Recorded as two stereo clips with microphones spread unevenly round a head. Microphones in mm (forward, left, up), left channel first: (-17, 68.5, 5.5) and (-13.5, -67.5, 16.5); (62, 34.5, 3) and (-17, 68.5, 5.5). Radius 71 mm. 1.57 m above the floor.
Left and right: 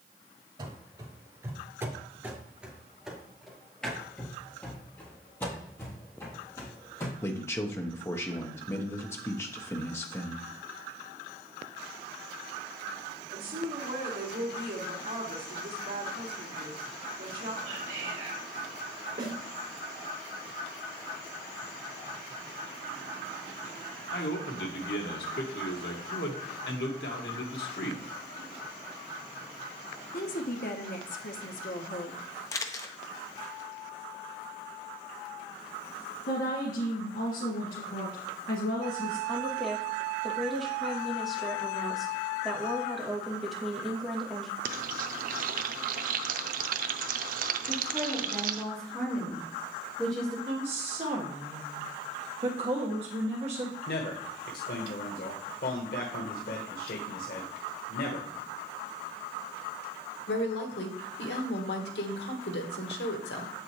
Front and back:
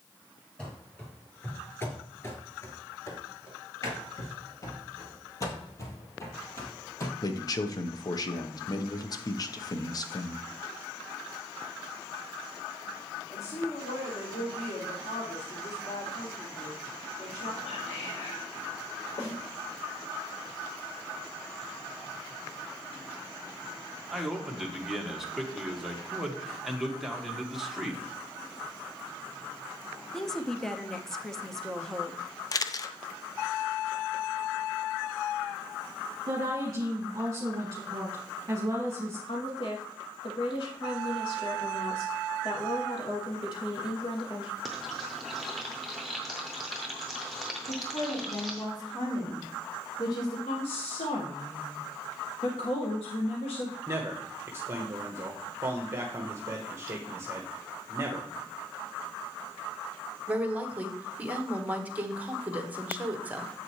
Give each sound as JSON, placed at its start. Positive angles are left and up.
{"t": 0.6, "sound": "running footsteps", "azimuth_deg": -95, "distance_m": 1.8}
{"t": 7.2, "sound": "a man speaking", "azimuth_deg": 20, "distance_m": 1.0}
{"t": 13.3, "sound": "a woman speaking", "azimuth_deg": -60, "distance_m": 2.5}
{"t": 17.6, "sound": "whispering", "azimuth_deg": -45, "distance_m": 2.5}
{"t": 19.2, "sound": "a snare drum", "azimuth_deg": -55, "distance_m": 2.5}
{"t": 24.1, "sound": "a man speaking", "azimuth_deg": 70, "distance_m": 1.6}
{"t": 30.1, "sound": "a woman speaking", "azimuth_deg": 60, "distance_m": 1.0}
{"t": 32.5, "sound": "a camera shutter", "azimuth_deg": 25, "distance_m": 0.6}
{"t": 36.3, "sound": "a woman speaking", "azimuth_deg": 105, "distance_m": 2.0}
{"t": 39.3, "sound": "a woman speaking", "azimuth_deg": 0, "distance_m": 2.5}
{"t": 44.6, "sound": "frying", "azimuth_deg": -115, "distance_m": 0.6}
{"t": 47.7, "sound": "a woman speaking", "azimuth_deg": 5, "distance_m": 4.0}
{"t": 50.5, "sound": "a woman speaking", "azimuth_deg": -40, "distance_m": 1.4}
{"t": 53.9, "sound": "a man speaking", "azimuth_deg": 100, "distance_m": 1.0}
{"t": 60.3, "sound": "a woman speaking", "azimuth_deg": 85, "distance_m": 1.5}